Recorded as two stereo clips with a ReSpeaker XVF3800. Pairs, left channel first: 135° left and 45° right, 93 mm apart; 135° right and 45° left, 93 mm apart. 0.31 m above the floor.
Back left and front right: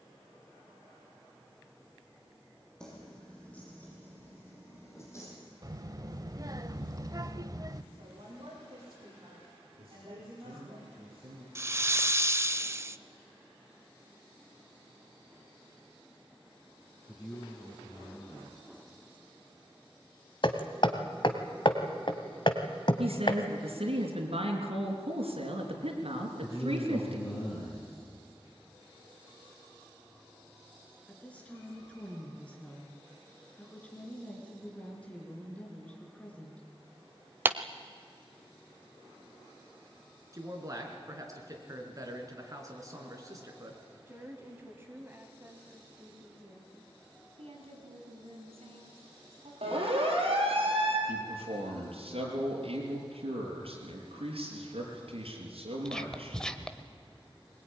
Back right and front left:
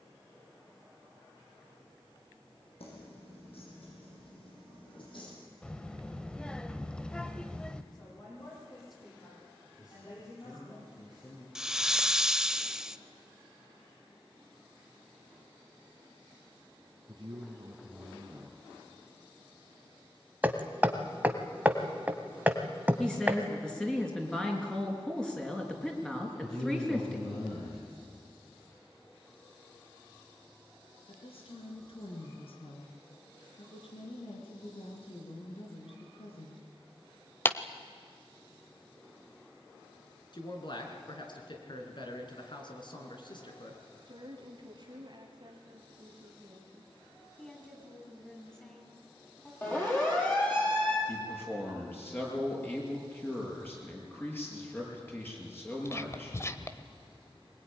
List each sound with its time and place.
2.8 s keys jangling: 145° right, 8.5 m; by 5.3 s 165° right, 8.5 m
5.6 s a child speaking: 60° right, 1.0 m
7.9 s a woman speaking: 90° right, 10 m
9.8 s a man speaking: 85° right, 7 m
11.6 s a hiss: 30° right, 0.5 m
17.1 s a man speaking: 90° left, 3 m
20.4 s hammering: 115° left, 1.6 m
23.0 s a woman speaking: 55° right, 4 m
26.4 s a man speaking: straight behind, 6.5 m
31.1 s a woman speaking: 150° right, 3.5 m
37.5 s a clap: 95° right, 0.8 m
40.3 s a man speaking: 100° right, 4 m
44.1 s a woman speaking: 20° left, 2 m
47.4 s a woman speaking: 55° right, 6 m
49.6 s a siren: 65° right, 7 m; by 51.0 s 60° right, 5.5 m
51.1 s a man speaking: 65° right, 6 m
55.9 s whispering: 150° right, 1.3 m